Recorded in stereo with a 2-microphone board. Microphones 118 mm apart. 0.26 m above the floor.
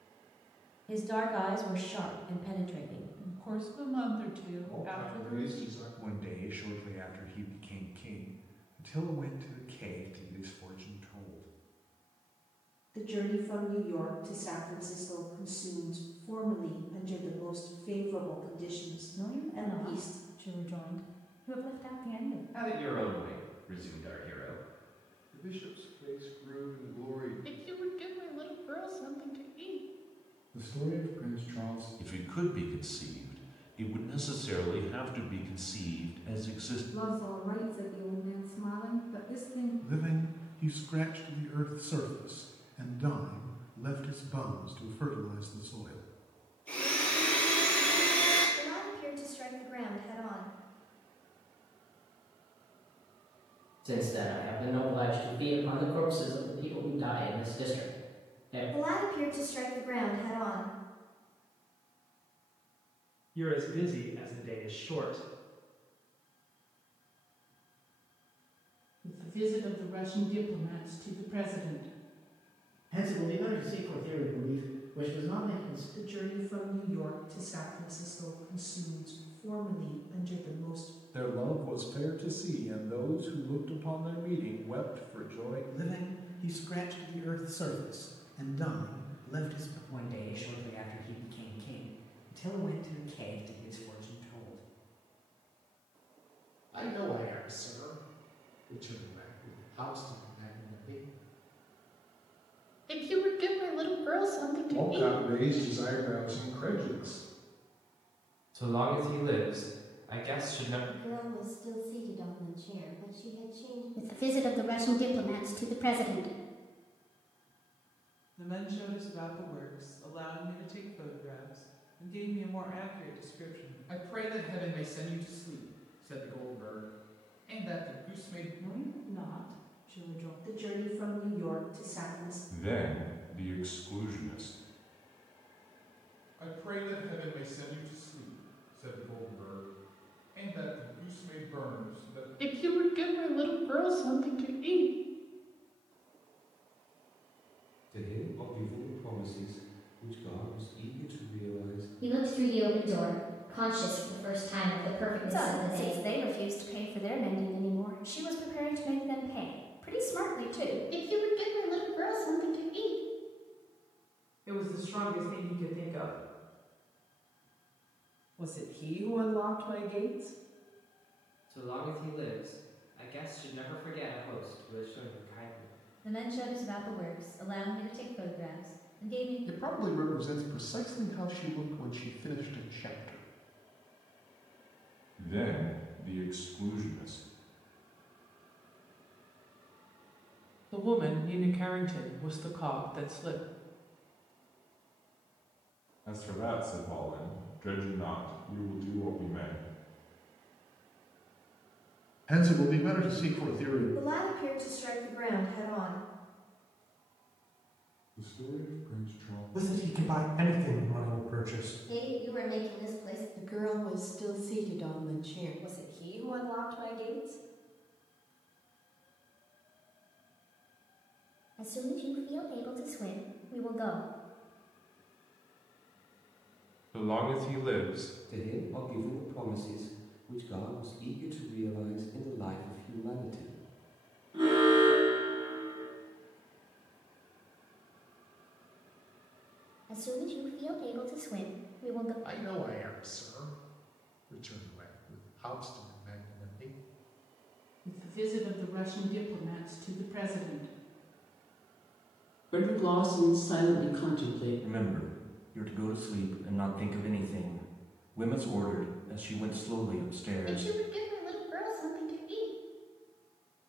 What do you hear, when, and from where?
0.9 s a woman speaking: 5° left (ahead or behind), 1.5 m
3.2 s a woman speaking: 10° right (ahead or behind), 1.2 m
4.7 s a man speaking: 45° left (ahead or behind), 3 m
6.0 s a man speaking: 15° right (ahead or behind), 1.1 m
12.9 s a woman speaking: 10° left (ahead or behind), 1.9 m
19.2 s a woman speaking: 20° left (ahead or behind), 1.0 m
22.5 s a man speaking: 10° left (ahead or behind), 1.5 m
25.3 s a man speaking: 15° right (ahead or behind), 1.6 m
27.4 s a woman speaking: 5° left (ahead or behind), 1.0 m
30.5 s a man speaking: 20° right (ahead or behind), 1.1 m
32.0 s a man speaking: 5° left (ahead or behind), 1.0 m
36.9 s a woman speaking: 60° left (ahead or behind), 2 m
39.8 s a man speaking: 15° right (ahead or behind), 1.1 m
46.7 s a blender: 10° left (ahead or behind), 1.3 m
48.6 s a woman speaking: 5° left (ahead or behind), 1.5 m
53.9 s a man speaking: 50° right (ahead or behind), 3 m
58.7 s a woman speaking: 15° left (ahead or behind), 2 m
63.4 s a man speaking: 10° left (ahead or behind), 2.5 m
69.0 s a woman speaking: 25° right (ahead or behind), 1.5 m
72.9 s a man speaking: 50° right (ahead or behind), 1.9 m
75.9 s a woman speaking: 5° left (ahead or behind), 3 m
81.1 s a man speaking: 20° right (ahead or behind), 1.1 m
85.7 s a man speaking: 30° left (ahead or behind), 1.0 m
89.9 s a man speaking: 35° left (ahead or behind), 1.3 m
96.7 s a man speaking: 70° right (ahead or behind), 3 m
102.9 s a woman speaking: centre (ahead or behind), 1.1 m
104.7 s a man speaking: 15° right (ahead or behind), 1.3 m
108.5 s a man speaking: 40° right (ahead or behind), 1.8 m
110.9 s a woman speaking: 35° right (ahead or behind), 2 m
114.0 s a woman speaking: 25° left (ahead or behind), 1.0 m
118.4 s a woman speaking: 25° left (ahead or behind), 1.7 m
123.9 s a man speaking: centre (ahead or behind), 2.5 m
128.6 s a woman speaking: 20° left (ahead or behind), 2.5 m
130.4 s a woman speaking: 25° right (ahead or behind), 2.5 m
132.5 s a man speaking: 10° left (ahead or behind), 1.1 m
136.4 s a man speaking: 30° right (ahead or behind), 1.8 m
142.4 s a woman speaking: 5° left (ahead or behind), 1.2 m
147.9 s a man speaking: 55° left (ahead or behind), 2.5 m
152.0 s a woman speaking: 25° right (ahead or behind), 3 m
155.3 s a woman speaking: 25° left (ahead or behind), 1.1 m
160.9 s a woman speaking: 55° left (ahead or behind), 1.7 m
164.5 s a woman speaking: 30° right (ahead or behind), 2.5 m
168.4 s a woman speaking: 20° right (ahead or behind), 1.4 m
171.5 s a man speaking: 65° left (ahead or behind), 2 m
176.0 s a woman speaking: 15° left (ahead or behind), 1.0 m
179.5 s a man speaking: 40° left (ahead or behind), 1.1 m
185.2 s a man speaking: 35° right (ahead or behind), 1.5 m
190.7 s a woman speaking: 10° right (ahead or behind), 1.0 m
196.1 s a man speaking: 35° left (ahead or behind), 1.1 m
202.3 s a man speaking: 10° left (ahead or behind), 1.2 m
203.9 s a woman speaking: 45° left (ahead or behind), 3 m
208.2 s a man speaking: 55° left (ahead or behind), 2 m
209.5 s a man speaking: 35° right (ahead or behind), 1.5 m
211.9 s a woman speaking: 35° left (ahead or behind), 2 m
213.4 s a woman speaking: centre (ahead or behind), 1.0 m
215.6 s a woman speaking: 40° right (ahead or behind), 1.4 m
221.6 s a woman speaking: 20° left (ahead or behind), 1.0 m
226.9 s a man speaking: 5° left (ahead or behind), 1.0 m
228.3 s a man speaking: 25° left (ahead or behind), 1.3 m
234.3 s an alarm: 45° right (ahead or behind), 1.6 m
239.9 s a woman speaking: 10° left (ahead or behind), 0.9 m
242.2 s a man speaking: 10° left (ahead or behind), 1.1 m
247.8 s a woman speaking: 25° right (ahead or behind), 1.8 m
252.5 s a woman speaking: 55° left (ahead or behind), 2 m
254.6 s a man speaking: 15° right (ahead or behind), 1.1 m
260.5 s a woman speaking: 10° right (ahead or behind), 1.3 m